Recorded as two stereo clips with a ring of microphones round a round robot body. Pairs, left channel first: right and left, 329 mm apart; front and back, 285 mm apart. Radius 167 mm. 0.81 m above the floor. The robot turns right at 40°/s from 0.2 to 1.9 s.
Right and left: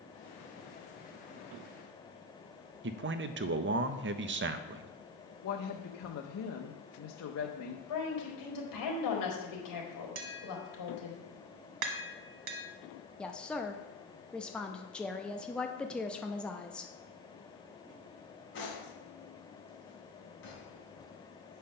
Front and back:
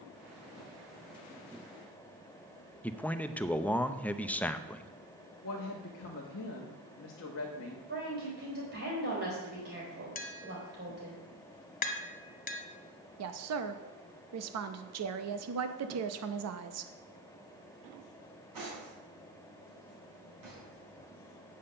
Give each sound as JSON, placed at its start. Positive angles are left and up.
{"t": 2.8, "sound": "a man speaking", "azimuth_deg": 80, "distance_m": 0.6}
{"t": 5.4, "sound": "a woman speaking", "azimuth_deg": -45, "distance_m": 0.9}
{"t": 7.9, "sound": "a woman speaking", "azimuth_deg": -120, "distance_m": 3.5}
{"t": 10.2, "sound": "tapping", "azimuth_deg": 55, "distance_m": 1.2}
{"t": 13.2, "sound": "a woman speaking", "azimuth_deg": -175, "distance_m": 0.6}
{"t": 18.5, "sound": "cutlery clinking", "azimuth_deg": -145, "distance_m": 3.5}